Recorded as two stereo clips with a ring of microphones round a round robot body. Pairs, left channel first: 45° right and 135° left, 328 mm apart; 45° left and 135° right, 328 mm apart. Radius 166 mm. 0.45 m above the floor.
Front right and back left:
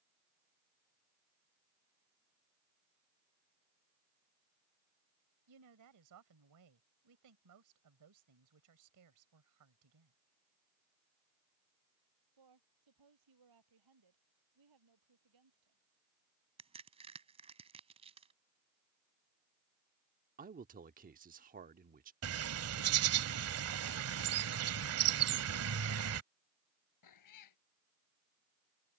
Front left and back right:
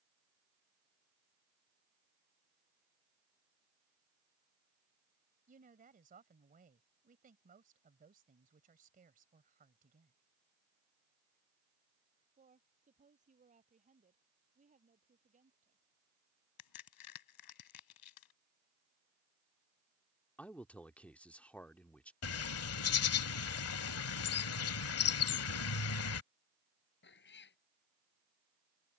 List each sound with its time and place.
5.5 s a woman speaking: 160° left
12.4 s a woman speaking: 155° left
16.6 s a crack: 65° left
20.4 s a man speaking: 125° left
22.2 s a bird: 90° left
27.0 s a cat meowing: 15° right